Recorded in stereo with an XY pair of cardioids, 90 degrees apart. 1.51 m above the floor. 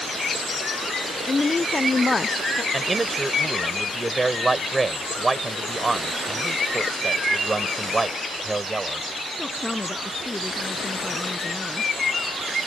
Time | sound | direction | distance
1.3 | a woman speaking | 30° left | ?
2.7 | a man speaking | 25° right | ?
9.4 | a woman speaking | 10° left | ?